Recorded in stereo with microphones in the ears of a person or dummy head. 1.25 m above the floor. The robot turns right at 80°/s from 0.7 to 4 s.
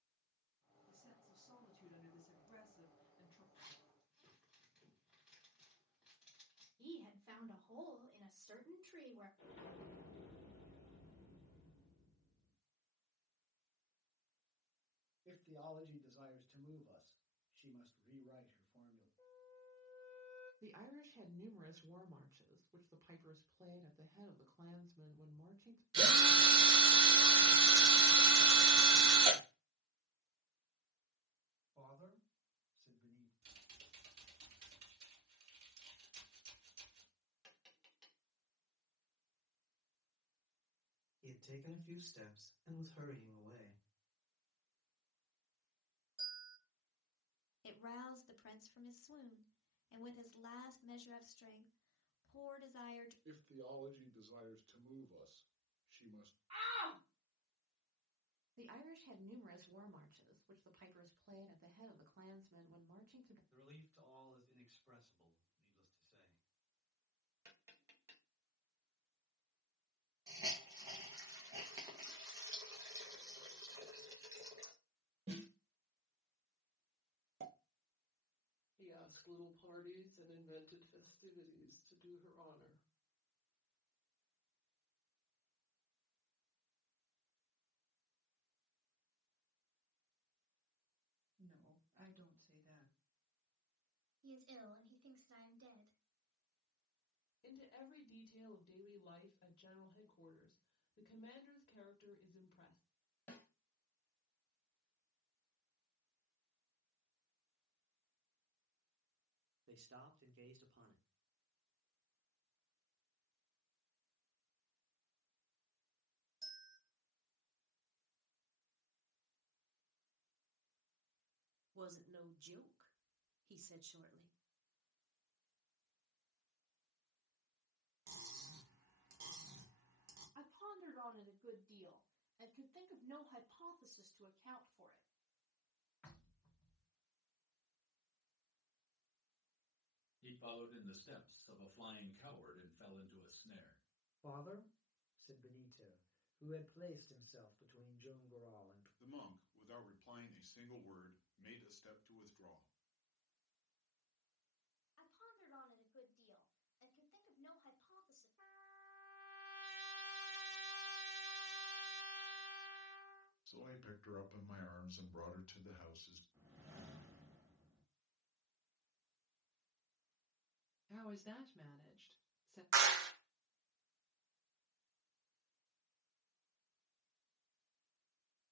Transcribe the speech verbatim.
The sense of solitude under this aggressive and tropical. He had found a hole in a certain tree where... If theology desires to move us, she must rewrite her formula. The Irish had numerous war marches, which the pipers played at the head of the clansmen when marching... Father, said Beneath. He had taken a few steps and was hurrying away. It roused the prince from his swoon, and with his last measure of strength, poor desired... If theology desires to move us, she must... Ah! The Irish had numerous war marches, which the pipers played at the head of the clansmen when marching to... The relief to all is inexpressible, needless to say. He asked little parties and invented festivities to do her honor. No, I don't say that. He is ill, and he thinks that I am dead. Into every detail of daily life at General Headquarters, the commander's character is impressed. They stopped and gazed upon it. Wasn't no joke, he said shortly. I pondered on it a good deal, and could think of no hypothesis to account for it. He followed in the steps of a flying coward and fell into a snare. Father, said Benito, who had placed himself between Joan Garral and... The monk, without replying a single word, made a step to withdraw. I pondered on it a good deal, and could think of no hypothesis. So I picked her up in my arms and brought her to the houses. How is that managed? So-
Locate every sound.
0.9 s a woman speaking: 45° right, 2.0 m; by 3.4 s 165° left, 2.0 m
3.5 s a zipper: 30° left (ahead or behind), 1.9 m; by 6.7 s 5° right (ahead or behind), 1.9 m
6.8 s a woman speaking: 25° right (ahead or behind), 1.2 m
9.4 s an explosion: 30° left (ahead or behind), 1.2 m
15.2 s a man speaking: 15° right (ahead or behind), 1.3 m
19.2 s a flute: 25° left (ahead or behind), 1.1 m
20.6 s a woman speaking: 20° right (ahead or behind), 0.5 m
25.9 s a drill: 25° right (ahead or behind), 0.6 m
31.8 s a man speaking: 15° right (ahead or behind), 1.7 m
33.4 s typing on a keyboard: 55° right (ahead or behind), 1.0 m
37.4 s tapping: 5° right (ahead or behind), 0.9 m
41.2 s a man speaking: 25° right (ahead or behind), 1.6 m
46.2 s a bell: 35° right (ahead or behind), 0.6 m
47.6 s a woman speaking: 80° left, 0.7 m
53.2 s a man speaking: 65° right (ahead or behind), 0.9 m
56.5 s a shout: 30° right (ahead or behind), 1.2 m
58.6 s a woman speaking: 60° right (ahead or behind), 0.7 m
63.5 s a man speaking: 10° right (ahead or behind), 1.7 m
67.5 s tapping: 15° right (ahead or behind), 0.5 m
70.3 s a hiss: 20° right (ahead or behind), 0.7 m
75.3 s a snare drum: 35° right (ahead or behind), 1.3 m
77.4 s a pop: 45° right (ahead or behind), 0.7 m
78.8 s a woman speaking: 20° left (ahead or behind), 1.6 m
91.4 s a woman speaking: 40° right (ahead or behind), 1.3 m
94.2 s a woman speaking: 75° right (ahead or behind), 1.0 m
97.4 s a woman speaking: 50° left (ahead or behind), 0.8 m
103.3 s a snare drum: 10° left (ahead or behind), 0.8 m
109.7 s a man speaking: 70° right (ahead or behind), 0.8 m
116.4 s a bell: 30° right (ahead or behind), 0.8 m
121.8 s a woman speaking: 65° right (ahead or behind), 0.6 m
128.1 s cutlery clinking: 60° right (ahead or behind), 0.9 m
130.3 s a woman speaking: 45° right (ahead or behind), 1.4 m
136.0 s knocking: 10° left (ahead or behind), 1.5 m
140.2 s a man speaking: 40° left (ahead or behind), 1.3 m
144.2 s a man speaking: 5° left (ahead or behind), 0.6 m
149.0 s a man speaking: 60° left (ahead or behind), 0.8 m
155.0 s a woman speaking: 70° left (ahead or behind), 1.0 m
158.4 s a trumpet: 40° right (ahead or behind), 1.2 m
163.5 s a man speaking: 70° left (ahead or behind), 0.9 m
166.3 s a whoosh: 10° right (ahead or behind), 0.7 m
170.9 s a woman speaking: centre (ahead or behind), 0.7 m
172.7 s a clap: 80° right, 0.6 m